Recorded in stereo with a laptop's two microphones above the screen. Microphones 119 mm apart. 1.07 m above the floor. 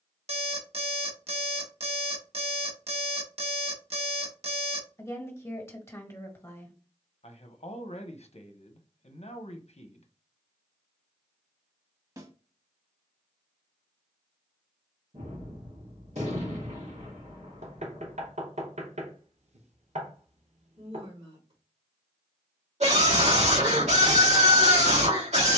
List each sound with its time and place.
0.3 s an alarm clock: 60° right (ahead or behind), 1.1 m
5.0 s a woman speaking: 20° left (ahead or behind), 1.3 m
7.2 s a man speaking: 65° left (ahead or behind), 0.8 m
12.2 s a snare drum: 30° right (ahead or behind), 1.4 m
15.1 s a gunshot: 75° right (ahead or behind), 2.0 m
17.6 s knocking: 70° right (ahead or behind), 0.7 m
20.8 s a woman speaking: 65° right (ahead or behind), 2.5 m
22.8 s a scream: 75° right (ahead or behind), 2.5 m